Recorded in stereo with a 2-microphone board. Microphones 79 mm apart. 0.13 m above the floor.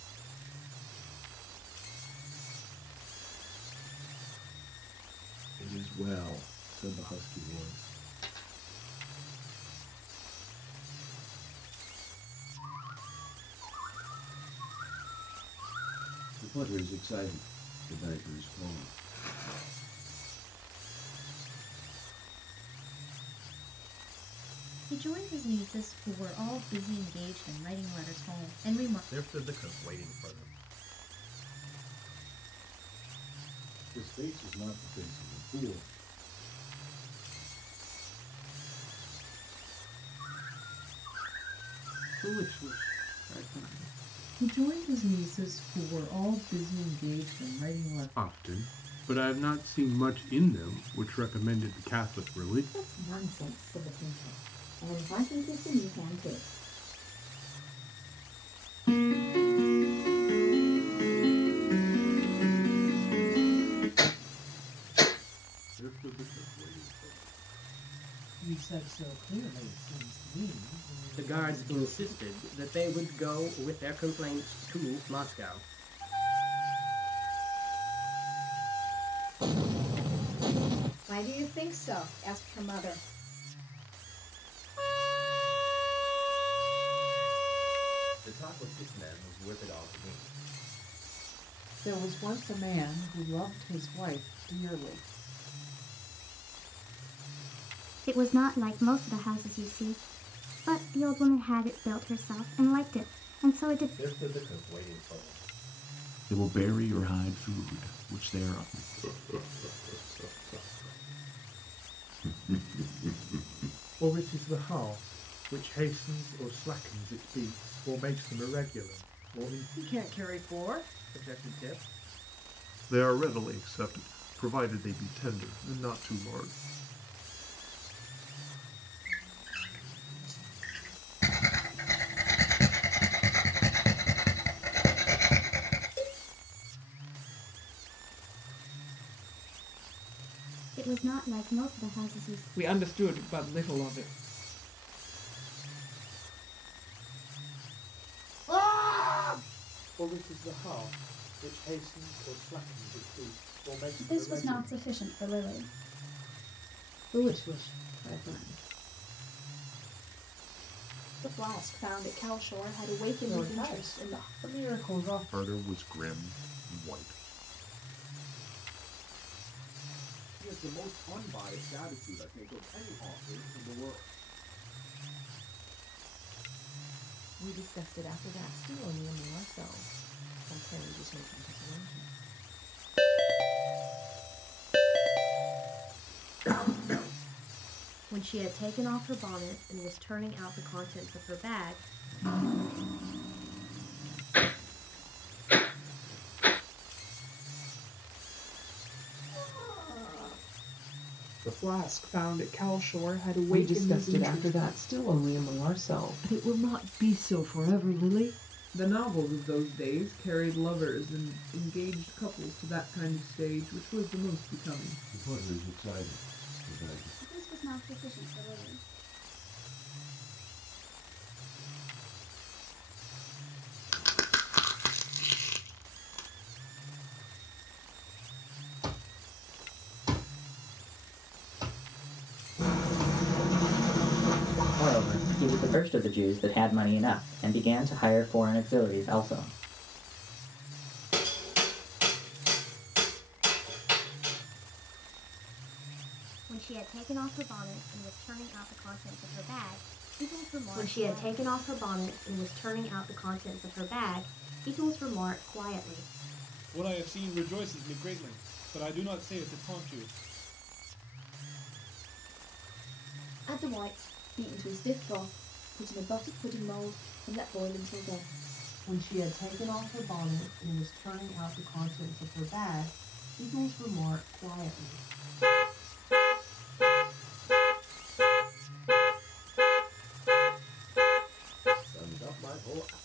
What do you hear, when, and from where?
5.6 s a man speaking: 5° right (ahead or behind), 3 m; by 7.9 s 30° right (ahead or behind), 1.8 m
8.2 s a dropped coin: 60° left (ahead or behind), 3 m
12.6 s a bird: 60° left (ahead or behind), 1.4 m
16.4 s a man speaking: 50° left (ahead or behind), 2.5 m
19.1 s crumpling: 30° left (ahead or behind), 2.5 m
24.9 s a woman speaking: 5° left (ahead or behind), 1.3 m
29.1 s a man speaking: 15° right (ahead or behind), 1.3 m
33.9 s a man speaking: 75° left (ahead or behind), 4 m
40.2 s a bird: 55° left (ahead or behind), 1.8 m
42.2 s a woman speaking: 30° left (ahead or behind), 1.2 m
44.4 s a woman speaking: 50° right (ahead or behind), 1.8 m
48.2 s a man speaking: 25° left (ahead or behind), 1.2 m
52.7 s a woman speaking: 65° left (ahead or behind), 3 m
58.9 s a piano: 60° left (ahead or behind), 3.5 m
64.0 s a whoosh: 55° left (ahead or behind), 0.6 m
65.8 s a man speaking: 75° left (ahead or behind), 5 m
68.4 s a woman speaking: 50° left (ahead or behind), 3.5 m
71.2 s a man speaking: 25° right (ahead or behind), 1.5 m
76.0 s a trumpet: 70° left (ahead or behind), 3.5 m
79.4 s an explosion: 70° right (ahead or behind), 0.8 m
81.1 s a woman speaking: 50° left (ahead or behind), 2.5 m
84.8 s a trumpet: centre (ahead or behind), 0.8 m
88.2 s a man speaking: 45° left (ahead or behind), 2.5 m
91.8 s a woman speaking: 55° left (ahead or behind), 2 m
98.1 s a woman speaking: 15° right (ahead or behind), 1.1 m
104.0 s a man speaking: 50° left (ahead or behind), 3.5 m
106.3 s a man speaking: 25° left (ahead or behind), 1.1 m
108.7 s laughter: 5° right (ahead or behind), 1.5 m
114.0 s a man speaking: 25° left (ahead or behind), 1.9 m
119.8 s a man speaking: 10° right (ahead or behind), 1.6 m
122.9 s a man speaking: centre (ahead or behind), 1.3 m
129.1 s a squeak: 5° right (ahead or behind), 0.6 m
131.2 s breathing: 40° left (ahead or behind), 1.3 m
136.0 s a cowbell: 35° left (ahead or behind), 2 m
140.8 s a woman speaking: centre (ahead or behind), 2.5 m
142.6 s a woman speaking: 5° right (ahead or behind), 2 m
148.5 s a scream: 60° left (ahead or behind), 4.5 m
150.0 s a man speaking: 65° left (ahead or behind), 4.5 m
154.0 s a woman speaking: 50° left (ahead or behind), 3.5 m
157.1 s a woman speaking: 55° left (ahead or behind), 4.5 m
161.2 s a woman speaking: 60° left (ahead or behind), 2.5 m
163.3 s a woman speaking: 70° left (ahead or behind), 5 m
165.3 s a man speaking: 5° left (ahead or behind), 1.1 m
170.4 s a man speaking: 55° left (ahead or behind), 2.5 m
177.4 s a woman speaking: 55° left (ahead or behind), 2.5 m
183.0 s a ringtone: 5° right (ahead or behind), 0.6 m
186.4 s a cough: 35° left (ahead or behind), 1.6 m
188.1 s a woman speaking: 10° right (ahead or behind), 1.8 m
192.1 s dripping: 30° left (ahead or behind), 1.7 m
194.3 s a whoosh: 25° left (ahead or behind), 0.7 m
199.3 s a squeak: 55° left (ahead or behind), 4.5 m
201.4 s a woman speaking: 45° left (ahead or behind), 1.9 m
203.5 s a woman speaking: 65° left (ahead or behind), 3 m
206.2 s a woman speaking: 15° right (ahead or behind), 1.1 m
208.7 s a woman speaking: 20° left (ahead or behind), 1.6 m
215.1 s a man speaking: 55° left (ahead or behind), 3 m
217.2 s a woman speaking: 60° left (ahead or behind), 4.5 m
223.9 s a crack: 30° left (ahead or behind), 1.0 m
228.8 s an alarm clock: 55° right (ahead or behind), 1.8 m
232.6 s breathing: 55° left (ahead or behind), 4.5 m
234.8 s a man speaking: 65° left (ahead or behind), 3.5 m
241.1 s hammering: 25° right (ahead or behind), 2 m
246.5 s a woman speaking: 10° right (ahead or behind), 1.5 m
250.8 s a woman speaking: 15° left (ahead or behind), 1.6 m
256.7 s a man speaking: 5° right (ahead or behind), 2.5 m
263.5 s a woman speaking: 55° left (ahead or behind), 2.5 m
268.9 s a woman speaking: 75° left (ahead or behind), 5.5 m
275.4 s an alarm: 20° right (ahead or behind), 2.5 m
281.8 s a man speaking: 35° left (ahead or behind), 1.6 m